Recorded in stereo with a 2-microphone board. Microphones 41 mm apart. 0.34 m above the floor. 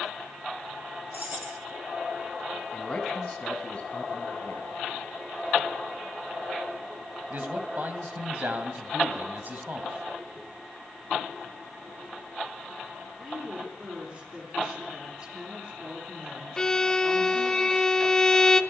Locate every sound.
1.1 s keys jangling: 45° right (ahead or behind), 3 m
2.7 s a man speaking: 35° left (ahead or behind), 3 m
7.3 s a man speaking: 45° right (ahead or behind), 2.5 m
13.1 s a woman speaking: 30° right (ahead or behind), 7.5 m
16.6 s a violin: 15° left (ahead or behind), 0.6 m